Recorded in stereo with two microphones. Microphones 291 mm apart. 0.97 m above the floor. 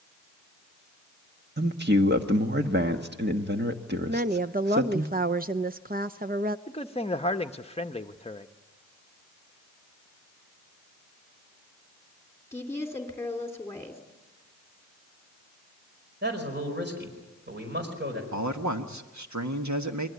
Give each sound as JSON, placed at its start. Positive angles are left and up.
{"t": 1.6, "sound": "a man speaking", "side_deg": -35, "distance_m": 1.6}
{"t": 4.1, "sound": "a woman speaking", "side_deg": -30, "distance_m": 0.6}
{"t": 6.7, "sound": "a man speaking", "side_deg": 20, "distance_m": 0.9}
{"t": 12.5, "sound": "a woman speaking", "side_deg": 10, "distance_m": 3.0}
{"t": 16.2, "sound": "a man speaking", "side_deg": -40, "distance_m": 5.0}
{"t": 18.3, "sound": "a man speaking", "side_deg": -70, "distance_m": 1.6}